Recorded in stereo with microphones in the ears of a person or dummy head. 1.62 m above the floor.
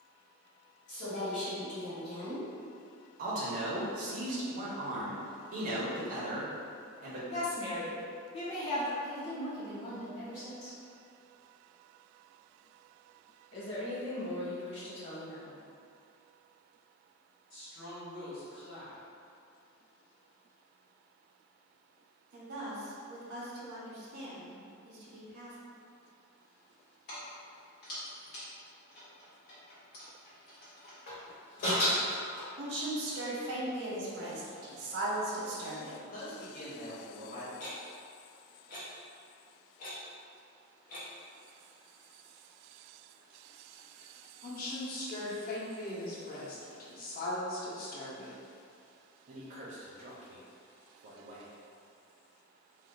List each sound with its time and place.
0.9 s a woman speaking: 70° left (ahead or behind), 1.7 m
3.2 s a man speaking: 45° right (ahead or behind), 0.9 m
7.3 s a woman speaking: 35° left (ahead or behind), 0.9 m
9.0 s a woman speaking: 70° left (ahead or behind), 1.7 m
13.5 s a woman speaking: 35° left (ahead or behind), 1.4 m
17.5 s a woman speaking: 65° left (ahead or behind), 1.7 m
22.3 s a woman speaking: 50° right (ahead or behind), 0.9 m
27.1 s keys jangling: 50° left (ahead or behind), 1.1 m
31.1 s a door slam: 60° left (ahead or behind), 1.6 m
32.6 s a woman speaking: 65° right (ahead or behind), 1.0 m
36.1 s a man speaking: 60° left (ahead or behind), 1.7 m
37.6 s ticking: 50° left (ahead or behind), 0.7 m
44.4 s a woman speaking: 50° left (ahead or behind), 1.1 m
49.3 s a man speaking: 50° right (ahead or behind), 0.7 m